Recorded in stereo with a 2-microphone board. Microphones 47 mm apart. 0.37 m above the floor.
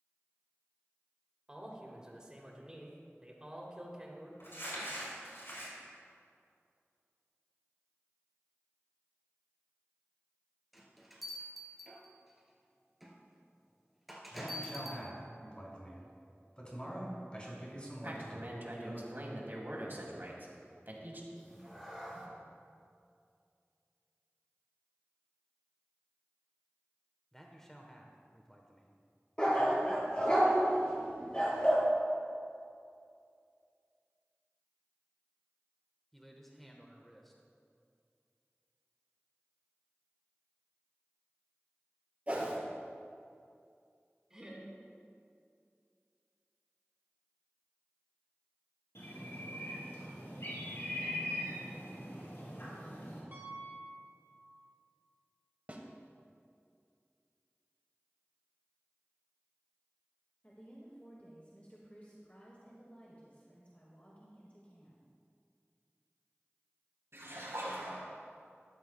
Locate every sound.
1.5 s a man speaking: 20° right (ahead or behind), 1.7 m
4.4 s crumpling: 60° left (ahead or behind), 3.5 m
10.7 s a bell: centre (ahead or behind), 1.7 m
14.3 s a man speaking: 25° left (ahead or behind), 3.5 m
18.0 s a man speaking: 50° right (ahead or behind), 2.0 m
21.4 s a cat meowing: centre (ahead or behind), 2.5 m
27.3 s a man speaking: 10° left (ahead or behind), 0.8 m
29.4 s a dog barking: 25° left (ahead or behind), 3 m
36.1 s a man speaking: 5° left (ahead or behind), 0.9 m
42.3 s a whoosh: 30° right (ahead or behind), 2.5 m
44.3 s laughter: 15° right (ahead or behind), 3.5 m
49.0 s a bird: 65° left (ahead or behind), 3.5 m
53.3 s a piano: 50° right (ahead or behind), 2.5 m
55.7 s a snare drum: 35° right (ahead or behind), 1.0 m
60.4 s a woman speaking: 35° left (ahead or behind), 1.4 m
67.1 s a splash: 85° right, 4 m